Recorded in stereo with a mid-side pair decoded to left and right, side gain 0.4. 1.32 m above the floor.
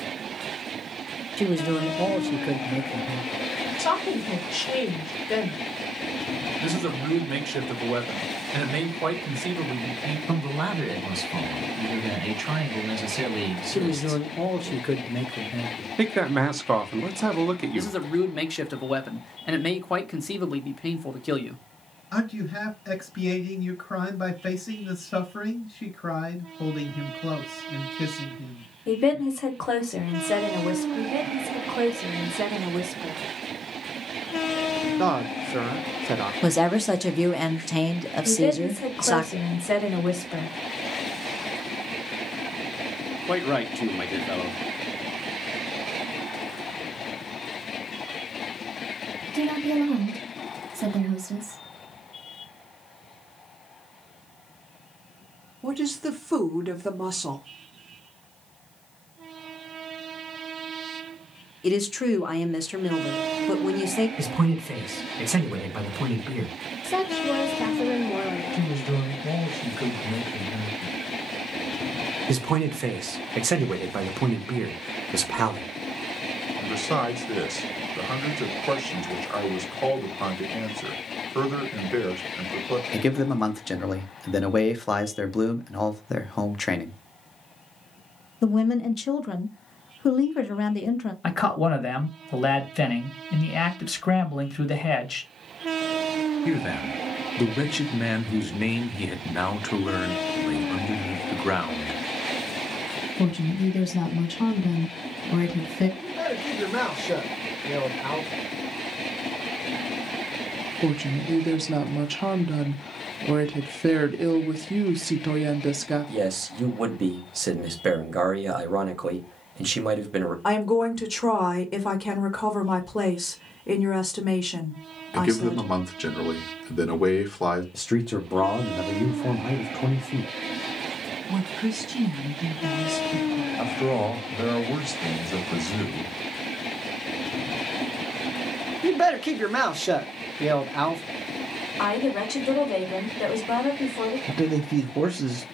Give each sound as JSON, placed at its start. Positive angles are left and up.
{"t": 1.4, "sound": "a man speaking", "azimuth_deg": -30, "distance_m": 0.5}
{"t": 3.8, "sound": "a woman speaking", "azimuth_deg": 60, "distance_m": 1.1}
{"t": 6.6, "sound": "a man speaking", "azimuth_deg": -70, "distance_m": 0.6}
{"t": 10.3, "sound": "a man speaking", "azimuth_deg": -35, "distance_m": 1.0}
{"t": 13.7, "sound": "a man speaking", "azimuth_deg": 40, "distance_m": 0.7}
{"t": 16.0, "sound": "a man speaking", "azimuth_deg": -30, "distance_m": 0.5}
{"t": 17.7, "sound": "a man speaking", "azimuth_deg": 35, "distance_m": 0.6}
{"t": 22.1, "sound": "a man speaking", "azimuth_deg": 55, "distance_m": 1.1}
{"t": 28.9, "sound": "a woman speaking", "azimuth_deg": 65, "distance_m": 0.9}
{"t": 30.9, "sound": "a woman speaking", "azimuth_deg": -65, "distance_m": 0.5}
{"t": 35.0, "sound": "a man speaking", "azimuth_deg": -50, "distance_m": 0.5}
{"t": 36.4, "sound": "a woman speaking", "azimuth_deg": 10, "distance_m": 0.5}
{"t": 38.2, "sound": "a woman speaking", "azimuth_deg": 45, "distance_m": 1.0}
{"t": 43.3, "sound": "a man speaking", "azimuth_deg": 30, "distance_m": 0.6}
{"t": 49.3, "sound": "a woman speaking", "azimuth_deg": -70, "distance_m": 0.8}
{"t": 55.6, "sound": "a woman speaking", "azimuth_deg": -10, "distance_m": 0.7}
{"t": 61.6, "sound": "a woman speaking", "azimuth_deg": 35, "distance_m": 0.7}
{"t": 64.2, "sound": "a man speaking", "azimuth_deg": -35, "distance_m": 1.1}
{"t": 66.8, "sound": "a woman speaking", "azimuth_deg": 15, "distance_m": 0.7}
{"t": 68.5, "sound": "a man speaking", "azimuth_deg": 55, "distance_m": 1.1}
{"t": 72.3, "sound": "a man speaking", "azimuth_deg": -60, "distance_m": 0.6}
{"t": 76.6, "sound": "a man speaking", "azimuth_deg": -15, "distance_m": 0.9}
{"t": 82.9, "sound": "a man speaking", "azimuth_deg": 35, "distance_m": 0.6}
{"t": 88.4, "sound": "a woman speaking", "azimuth_deg": 60, "distance_m": 0.5}
{"t": 91.2, "sound": "a man speaking", "azimuth_deg": 50, "distance_m": 1.1}
{"t": 96.5, "sound": "a man speaking", "azimuth_deg": 30, "distance_m": 0.6}
{"t": 103.2, "sound": "a woman speaking", "azimuth_deg": 55, "distance_m": 1.3}
{"t": 106.0, "sound": "a man speaking", "azimuth_deg": 15, "distance_m": 0.8}
{"t": 110.8, "sound": "a woman speaking", "azimuth_deg": -30, "distance_m": 0.6}
{"t": 116.1, "sound": "a man speaking", "azimuth_deg": -55, "distance_m": 0.8}
{"t": 120.4, "sound": "a woman speaking", "azimuth_deg": 35, "distance_m": 0.8}
{"t": 125.1, "sound": "a man speaking", "azimuth_deg": 40, "distance_m": 0.8}
{"t": 127.7, "sound": "a man speaking", "azimuth_deg": 30, "distance_m": 0.6}
{"t": 131.3, "sound": "a woman speaking", "azimuth_deg": -30, "distance_m": 1.1}
{"t": 133.6, "sound": "a man speaking", "azimuth_deg": 5, "distance_m": 0.9}
{"t": 138.8, "sound": "a man speaking", "azimuth_deg": -20, "distance_m": 0.7}
{"t": 141.8, "sound": "a woman speaking", "azimuth_deg": 65, "distance_m": 0.9}
{"t": 144.3, "sound": "a man speaking", "azimuth_deg": -45, "distance_m": 0.5}